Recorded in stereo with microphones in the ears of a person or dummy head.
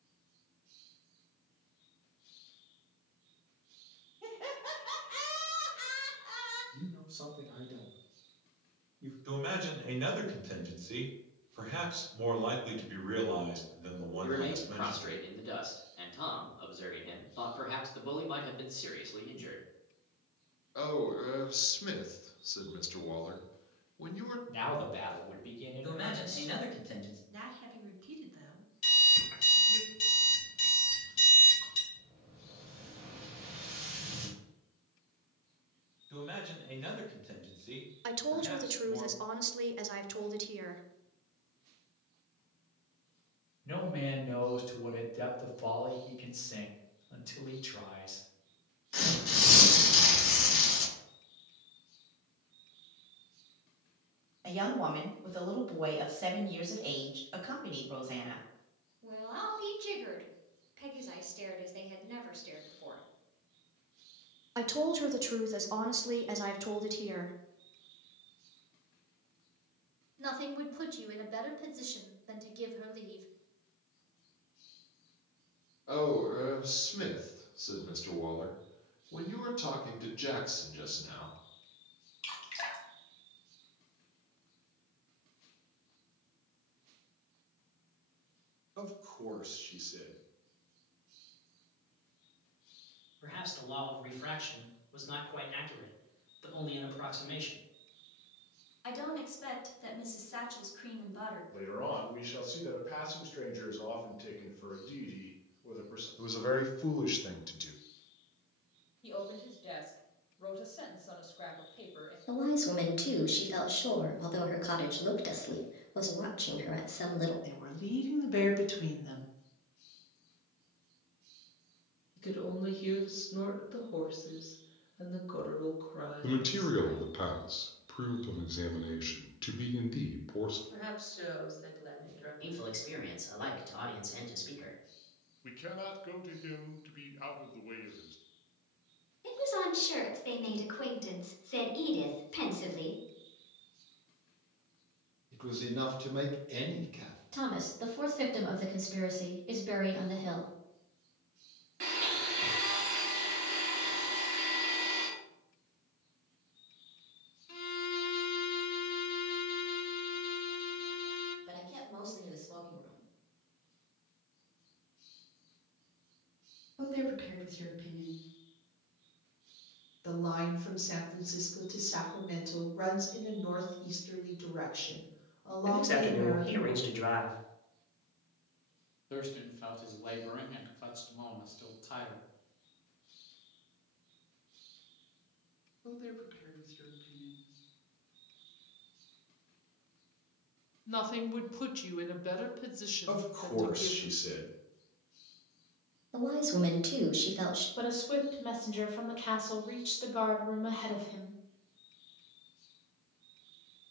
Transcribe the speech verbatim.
You know something I don't. To imagine another contingency, perhaps more likely to be realized than the He one I remained just mentioned. prostrate in the dust, and Tom, observing him, thought perhaps the bully might have been seriously injured. Oh, uh, Smith, said Mister Waller, when you were. Now the battle would begin in To imagine earnest. another contingency. That had to be repeated, though. To imagine another contingency, I told you the perhaps truth more. as honestly as I've told it here. No man knows to what a depth of folly he can sink until he tries. A young woman with a little boy of seven years of age accompanied Rosanna. Well, I'll be jiggered. Peggy's eyes stared as they had never stared before. I told her the truth as honestly as I've told it here. Nothing would put you in a better position than to give her leave. Oh, uh, Smith, said Mister Waller, when you were talking to Jackson just now. Of course, she said. Perhaps the law of refraction was not quite accurate, but only an approximation. I don't expect that Missus Satchel's cream and butter. Later on, we shall see that a passing stranger is often taken for a deity with a pers- It was a very foolish thing to do. He opened his desk, wrote a sentence on a scrap of paper. And the wise woman, too, she felt sure, although her cottage looked asleep, was watching her at some little. They were leaving the bear between them. He could only hear the snort of the horses and the guttural cry. The material of the palace proved on examination to be indeed porcelain. Perhaps so, said Glenn interrupting. Painful experience, alike to audience and to speaker. We cannot go to him to be out of the way of him. It was on shirts they made acquaintance, said Edith pensively. It was enough to make any cat. Thomas, the fourth victim of the conspiracy, is buried on the hill. But I kept mostly in the smoking room. Hope they're prepared with your opinion. The line from San Francisco to Sacramento runs in a northeasterly direction along the next afternoon, he arranged to drive. Thurston felt his laboring and clutched Mona still tighter. Hope they're prepared with your opinion. Nothing would put you in a better position. Of course, than to give she said. The wise woman, too, she felt. Sh- but a swift messenger from the castle reached the guard room ahead of him.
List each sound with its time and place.
4.2 s laughter: 10° right (ahead or behind), 0.8 m; by 6.6 s 75° left (ahead or behind), 1.5 m
6.7 s a man speaking: 50° right (ahead or behind), 1.0 m
9.2 s a man speaking: 60° right (ahead or behind), 1.5 m
14.2 s a man speaking: 55° left (ahead or behind), 1.8 m
20.8 s a man speaking: 75° left (ahead or behind), 0.7 m
24.5 s a man speaking: 35° left (ahead or behind), 1.4 m
25.8 s a man speaking: 75° left (ahead or behind), 1.0 m
27.3 s a woman speaking: 80° right, 1.4 m
28.8 s an alarm clock: 80° left, 2 m
31.9 s an explosion: 5° right (ahead or behind), 1.2 m
36.1 s a man speaking: 5° right (ahead or behind), 1.3 m
38.0 s a woman speaking: 60° right (ahead or behind), 0.5 m
43.6 s a man speaking: 70° left (ahead or behind), 2 m
48.9 s tearing paper: 70° left (ahead or behind), 0.9 m
54.4 s a woman speaking: 15° right (ahead or behind), 1.4 m
59.0 s a woman speaking: 60° right (ahead or behind), 1.2 m
64.5 s a woman speaking: 15° right (ahead or behind), 0.6 m
70.2 s a woman speaking: 65° right (ahead or behind), 1.0 m
75.9 s a man speaking: 70° left (ahead or behind), 1.0 m
82.2 s dripping: 30° left (ahead or behind), 1.1 m
88.8 s a man speaking: 55° right (ahead or behind), 1.0 m
93.2 s a man speaking: 65° left (ahead or behind), 1.8 m
98.8 s a woman speaking: 75° left (ahead or behind), 1.7 m
101.5 s a man speaking: 40° left (ahead or behind), 1.2 m
106.2 s a man speaking: 20° left (ahead or behind), 0.6 m
109.0 s a woman speaking: 30° left (ahead or behind), 1.0 m
112.3 s a woman speaking: 45° left (ahead or behind), 0.9 m
117.4 s a woman speaking: 60° left (ahead or behind), 0.8 m
122.2 s a woman speaking: 50° left (ahead or behind), 1.7 m
126.2 s a man speaking: 25° left (ahead or behind), 0.5 m
130.7 s a woman speaking: 70° left (ahead or behind), 2.0 m
132.4 s a man speaking: 75° left (ahead or behind), 2 m
135.4 s a man speaking: 40° left (ahead or behind), 0.6 m
139.2 s a woman speaking: 60° left (ahead or behind), 1.4 m
145.3 s a man speaking: 35° right (ahead or behind), 1.0 m
147.3 s a woman speaking: 50° right (ahead or behind), 1.2 m
151.8 s a blender: 35° right (ahead or behind), 0.7 m
157.5 s a violin: 45° left (ahead or behind), 0.6 m
161.5 s a woman speaking: 30° right (ahead or behind), 1.6 m
166.8 s a woman speaking: 30° right (ahead or behind), 1.8 m
170.0 s a woman speaking: 70° left (ahead or behind), 1.2 m
175.7 s a man speaking: 70° left (ahead or behind), 1.1 m
179.1 s a man speaking: 45° left (ahead or behind), 0.8 m
185.8 s a woman speaking: 65° left (ahead or behind), 1.3 m
190.9 s a woman speaking: 35° left (ahead or behind), 0.5 m
193.1 s a man speaking: 45° left (ahead or behind), 1.0 m
196.1 s a woman speaking: 45° right (ahead or behind), 0.8 m
197.8 s a woman speaking: 30° left (ahead or behind), 1.0 m